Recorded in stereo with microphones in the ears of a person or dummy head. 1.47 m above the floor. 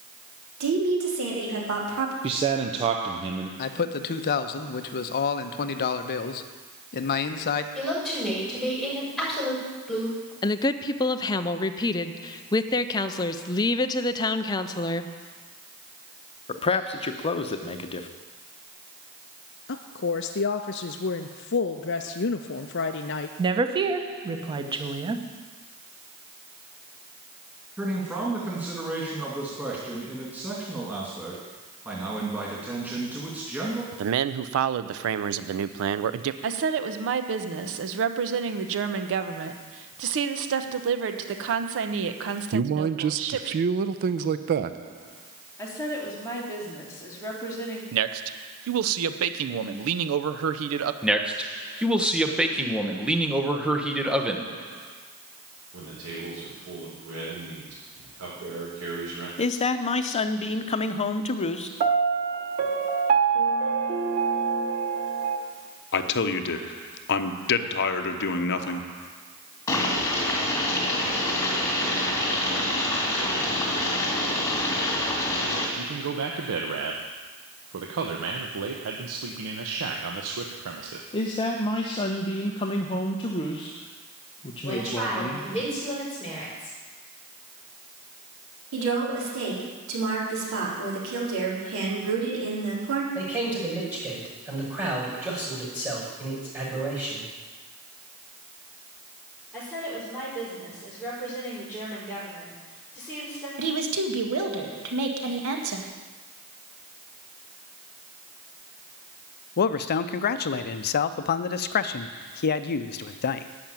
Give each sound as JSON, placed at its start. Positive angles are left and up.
{"t": 0.6, "sound": "a woman speaking", "side_deg": -85, "distance_m": 3.5}
{"t": 2.2, "sound": "a man speaking", "side_deg": -30, "distance_m": 0.8}
{"t": 3.6, "sound": "a man speaking", "side_deg": 50, "distance_m": 0.8}
{"t": 7.7, "sound": "a woman speaking", "side_deg": 0, "distance_m": 6.5}
{"t": 10.4, "sound": "a woman speaking", "side_deg": 20, "distance_m": 0.6}
{"t": 16.5, "sound": "a man speaking", "side_deg": 30, "distance_m": 0.7}
{"t": 19.7, "sound": "a woman speaking", "side_deg": 55, "distance_m": 0.6}
{"t": 23.4, "sound": "a woman speaking", "side_deg": -25, "distance_m": 0.9}
{"t": 27.8, "sound": "a man speaking", "side_deg": -10, "distance_m": 2.5}
{"t": 33.9, "sound": "a man speaking", "side_deg": -70, "distance_m": 0.6}
{"t": 36.4, "sound": "a woman speaking", "side_deg": -70, "distance_m": 1.0}
{"t": 42.5, "sound": "a man speaking", "side_deg": -45, "distance_m": 0.6}
{"t": 45.6, "sound": "a woman speaking", "side_deg": 15, "distance_m": 3.0}
{"t": 47.9, "sound": "a man speaking", "side_deg": -80, "distance_m": 0.8}
{"t": 51.0, "sound": "a man speaking", "side_deg": -5, "distance_m": 1.2}
{"t": 55.7, "sound": "a man speaking", "side_deg": -70, "distance_m": 4.5}
{"t": 59.4, "sound": "a man speaking", "side_deg": 35, "distance_m": 0.7}
{"t": 61.8, "sound": "a piano", "side_deg": -30, "distance_m": 1.2}
{"t": 65.9, "sound": "a man speaking", "side_deg": 60, "distance_m": 1.0}
{"t": 69.7, "sound": "boiling", "side_deg": 15, "distance_m": 2.5}
{"t": 75.8, "sound": "a man speaking", "side_deg": -80, "distance_m": 1.1}
{"t": 81.1, "sound": "a man speaking", "side_deg": 25, "distance_m": 0.9}
{"t": 84.6, "sound": "a woman speaking", "side_deg": 0, "distance_m": 6.0}
{"t": 88.7, "sound": "a woman speaking", "side_deg": -85, "distance_m": 4.0}
{"t": 93.2, "sound": "a man speaking", "side_deg": -10, "distance_m": 6.0}
{"t": 99.5, "sound": "a woman speaking", "side_deg": 5, "distance_m": 5.5}
{"t": 103.6, "sound": "a woman speaking", "side_deg": -70, "distance_m": 1.8}
{"t": 109.6, "sound": "a man speaking", "side_deg": 50, "distance_m": 0.5}